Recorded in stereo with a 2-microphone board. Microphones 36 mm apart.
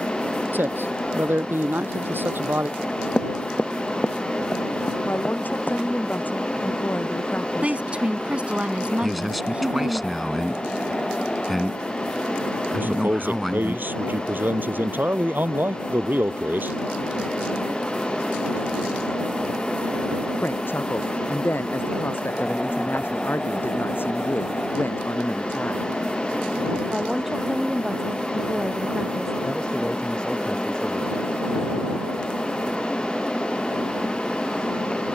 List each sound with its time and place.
0.5 s a man speaking: 75° right (ahead or behind)
2.8 s knocking: 35° left (ahead or behind)
5.0 s a woman speaking: 55° left (ahead or behind)
7.6 s a woman speaking: 35° right (ahead or behind)
9.0 s a man speaking: centre (ahead or behind)
12.8 s a man speaking: 60° right (ahead or behind)
20.4 s a woman speaking: 80° left
26.9 s a woman speaking: 10° right (ahead or behind)
29.4 s a man speaking: 20° left (ahead or behind)